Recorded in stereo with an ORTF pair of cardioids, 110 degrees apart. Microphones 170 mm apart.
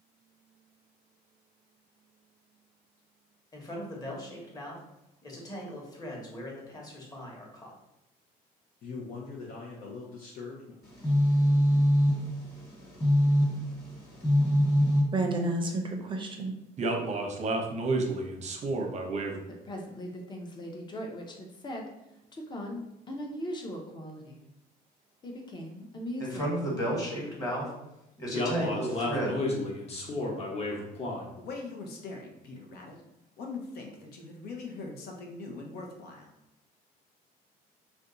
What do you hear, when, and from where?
3.5 s a man speaking: 25° left, 1.1 m
8.8 s a man speaking: 60° left, 0.6 m
10.8 s a phone buzzing: 20° left, 1.5 m
15.1 s a woman speaking: 30° right, 0.6 m
16.8 s a man speaking: 40° right, 0.6 m
19.5 s a woman speaking: 30° left, 0.7 m
26.2 s a man speaking: 20° left, 1.3 m
28.3 s a man speaking: 40° left, 1.0 m
31.4 s a man speaking: 65° left, 0.7 m